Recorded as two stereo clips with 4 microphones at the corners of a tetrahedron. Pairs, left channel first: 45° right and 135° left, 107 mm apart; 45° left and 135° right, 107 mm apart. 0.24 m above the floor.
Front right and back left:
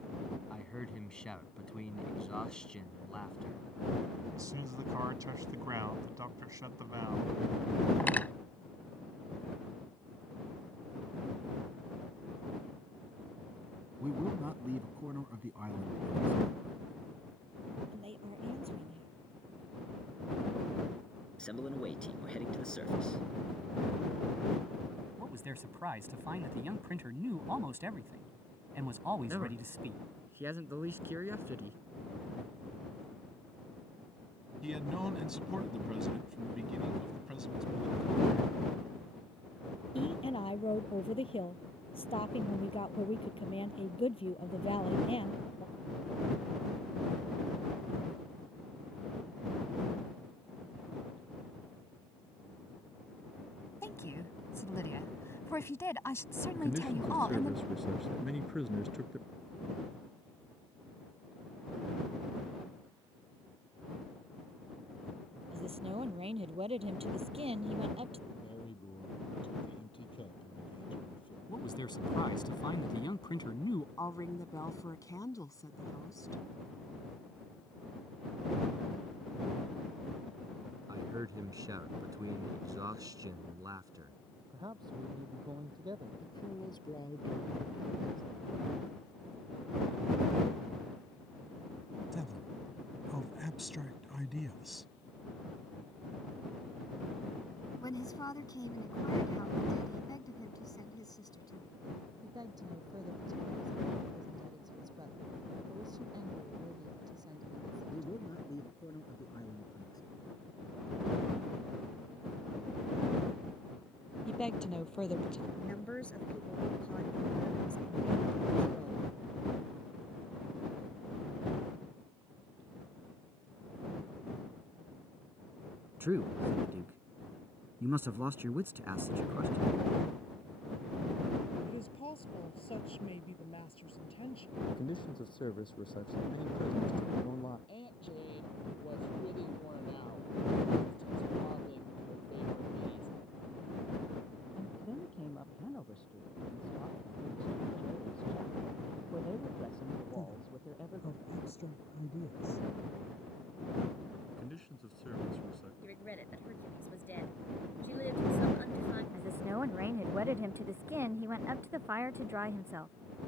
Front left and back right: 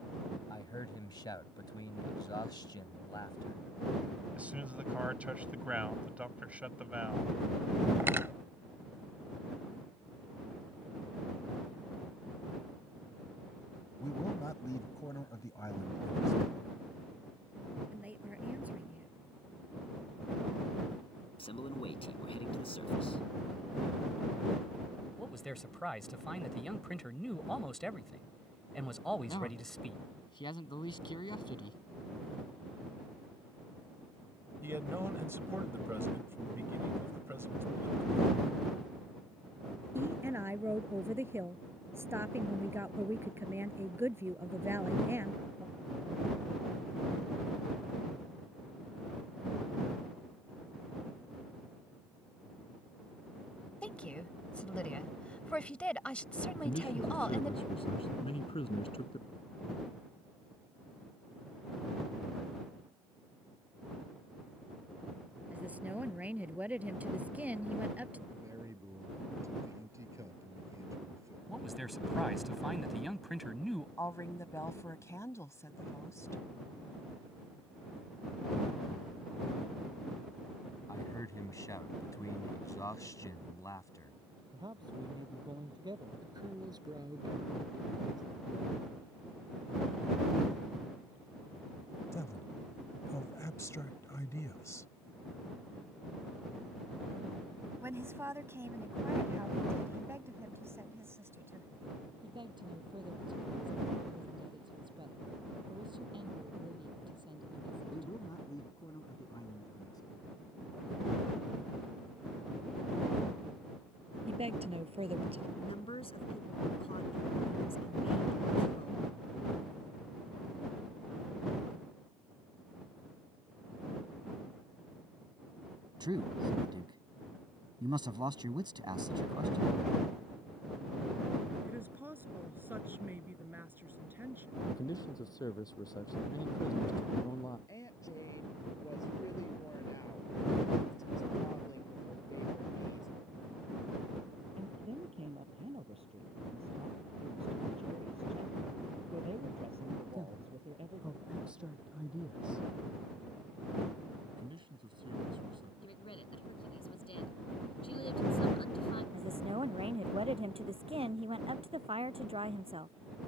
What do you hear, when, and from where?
0.5 s a man speaking: 35° left
4.3 s a man speaking: 160° left
8.0 s cutlery clinking: 100° right
14.0 s a man speaking: 75° left
17.9 s a woman speaking: 150° left
21.4 s a man speaking: 35° left
25.2 s a man speaking: 125° left
29.3 s a man speaking: 75° left
34.6 s a man speaking: 150° right
40.0 s a woman speaking: 70° right
53.8 s a woman speaking: 25° right
56.5 s a man speaking: 45° left
65.5 s a woman speaking: 150° left
68.3 s a man speaking: 75° right
71.5 s a man speaking: 45° right
74.0 s a woman speaking: 5° right
80.9 s a man speaking: 95° left
84.5 s a man speaking: straight behind
86.2 s a woman speaking: 90° right
92.1 s a man speaking: 45° left
97.8 s a woman speaking: 80° right
102.2 s a woman speaking: 175° right
107.9 s a man speaking: straight ahead
114.3 s a woman speaking: 130° right
115.6 s a woman speaking: 35° left
126.0 s a man speaking: 160° right
131.7 s a woman speaking: 65° right
134.7 s a man speaking: 5° right
137.7 s a woman speaking: 10° right
144.6 s a man speaking: 125° right
150.1 s a man speaking: 55° right
154.3 s a man speaking: 130° right
155.8 s a woman speaking: 25° left
159.1 s a woman speaking: 160° right